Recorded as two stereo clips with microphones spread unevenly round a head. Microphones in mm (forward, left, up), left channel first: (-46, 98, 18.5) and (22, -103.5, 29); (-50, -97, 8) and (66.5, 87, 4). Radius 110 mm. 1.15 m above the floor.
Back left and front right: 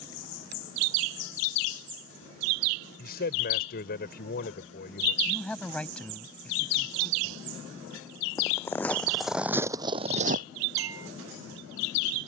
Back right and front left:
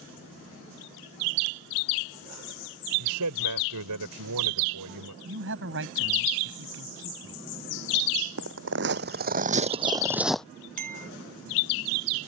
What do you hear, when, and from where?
3.0 s a man speaking: 60° left
5.2 s a man speaking: 25° left
8.4 s footsteps: 30° left; by 10.4 s 40° right
10.8 s a clink: 5° left